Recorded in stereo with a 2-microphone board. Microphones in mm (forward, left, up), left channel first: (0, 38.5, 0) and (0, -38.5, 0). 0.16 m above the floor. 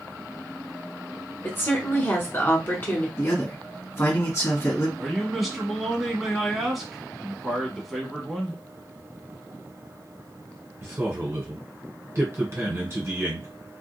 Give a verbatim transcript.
It certainly has the opportunity. The other, finding itself at liberty. Are you Mister Maloney, may I ask? Inquired the favored one. He thought a little, dipped the pen into the ink,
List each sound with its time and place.
1.4 s a woman speaking: 30° left (ahead or behind), 1.3 m
3.2 s a man speaking: 35° left (ahead or behind), 1.7 m
5.0 s a man speaking: centre (ahead or behind), 1.1 m
10.8 s a man speaking: 35° right (ahead or behind), 1.6 m